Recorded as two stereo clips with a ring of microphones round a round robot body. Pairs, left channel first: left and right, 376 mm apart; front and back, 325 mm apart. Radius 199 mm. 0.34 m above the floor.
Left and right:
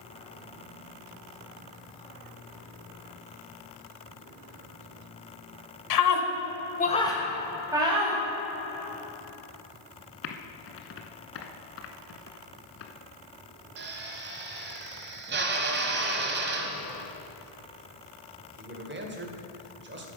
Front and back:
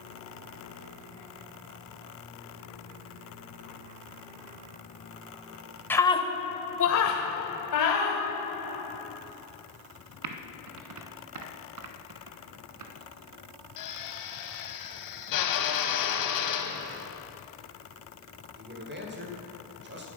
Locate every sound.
5.9 s a scream: 85° left, 2 m; by 8.2 s 15° right, 3 m
10.2 s typing on a keyboard: 145° left, 1.1 m
13.8 s a drill: 30° right, 1.3 m
18.6 s a man speaking: 140° right, 2.0 m